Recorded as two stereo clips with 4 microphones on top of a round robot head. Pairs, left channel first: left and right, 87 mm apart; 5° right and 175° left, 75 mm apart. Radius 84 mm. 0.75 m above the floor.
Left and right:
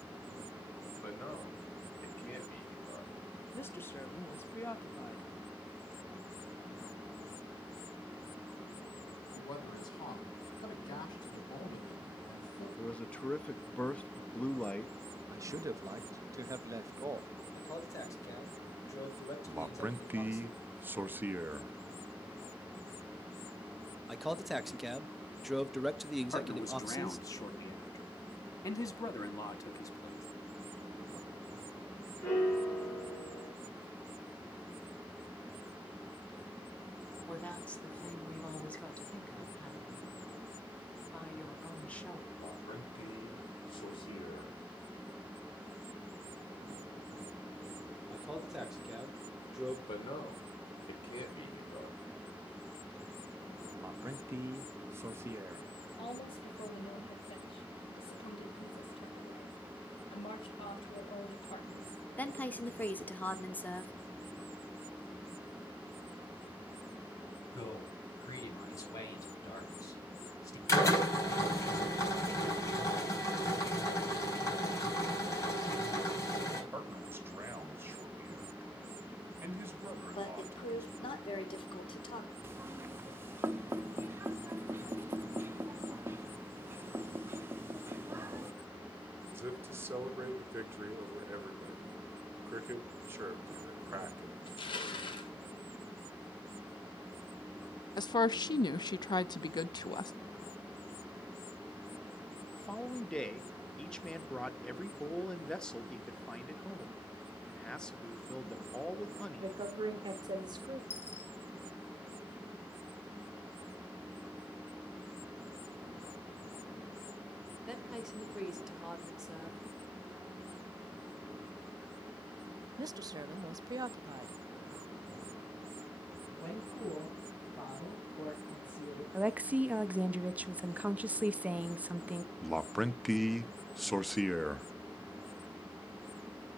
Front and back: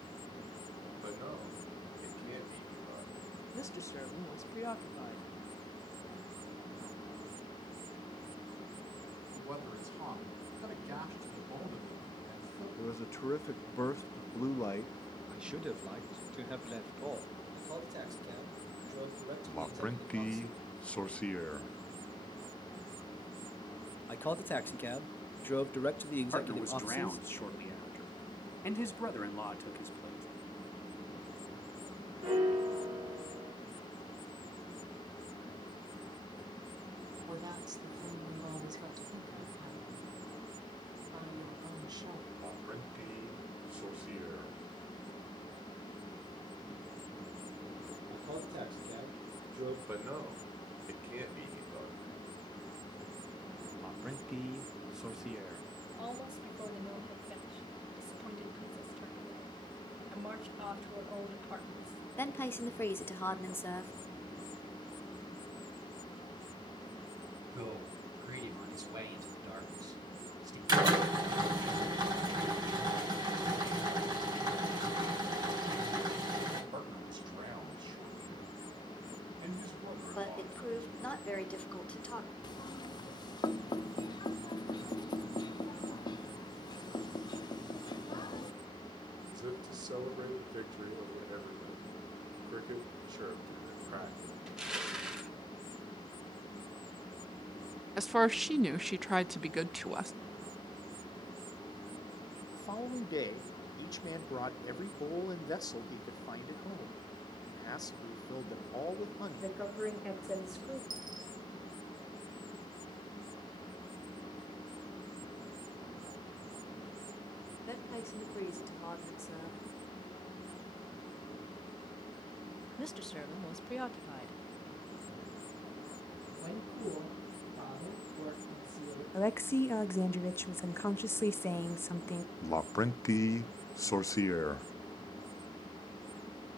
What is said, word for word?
But no, it can't be God. Mister Sermon was preoccupied. Whether it's hung, cut a gash to the bone of it. There was a terrific burst of blue light. I should have liked to have let go. I called a taxi cab, drove direct to L'Apprenti Sorcier. I called the taxi cab, drove direct to the executive offices. Partner was drowned shortly after, and his brother-in-law took his place. Well, that's the thing we've always got to think of, haven't we? By your own show. L'Apprenti Sorcier. I called the taxi cab, drove... But no, it can't be dark. L'Apprenti Sorcier. Almost before the note had finished, disappointed Princess turned away and marched off to her old apartments. Then place in the freezer to harden and serve. Go, greet him on his way into the darkness. But it proved not very difficult to talk. As if to celebrate the victory over everyone, cricket chirped and cracked. As far as she knew, she tried to be good to us. The following day, each man brought every bowl and vessel he could find at home. Hassebu filled them all with honey. The covering heads and screws. Then place in the freezer to harden and serve. Mister Sermon was preoccupied. When cool, bottle, cork, and seal. Alexei Alexandrovich was unconsciously saying something. L'Apprenti Sorcier.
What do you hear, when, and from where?
1.0 s a man speaking: 155° left, 5 m
3.5 s a woman speaking: 30° left, 1.2 m
9.2 s a man speaking: 125° left, 4.5 m
12.8 s a man speaking: 20° left, 0.6 m
15.3 s a man speaking: 110° right, 0.7 m
17.5 s a man speaking: 140° left, 3.5 m
19.5 s a man speaking: 55° right, 0.6 m
24.1 s a man speaking: 5° right, 0.6 m
26.3 s a man speaking: 50° left, 1.3 m
32.2 s a piano: 150° left, 5.5 m
37.3 s a woman speaking: 165° left, 2.5 m
42.3 s a man speaking: 110° left, 4 m
48.1 s a man speaking: 175° right, 1.7 m
49.9 s a man speaking: 115° left, 3 m
53.7 s a man speaking: 110° right, 0.8 m
56.0 s a woman speaking: 105° left, 3 m
62.2 s a woman speaking: 30° left, 1.2 m
67.5 s a man speaking: 140° left, 4.5 m
70.7 s a drill: 145° left, 7.5 m
76.7 s a man speaking: 155° right, 3 m
80.2 s a woman speaking: 70° left, 2.5 m
82.4 s knocking: 25° right, 0.5 m
89.3 s a man speaking: 155° right, 2 m
94.5 s crushing: 95° left, 2 m
98.0 s a woman speaking: 90° left, 0.6 m
102.5 s a man speaking: 10° left, 0.8 m
109.4 s a woman speaking: 95° right, 1.3 m
110.9 s a dropped coin: 155° left, 4 m
117.7 s a woman speaking: 10° right, 1.1 m
122.8 s a woman speaking: 85° right, 0.6 m
126.3 s a woman speaking: 160° left, 4.5 m
129.1 s a woman speaking: 30° right, 0.5 m
132.4 s a man speaking: straight ahead, 0.5 m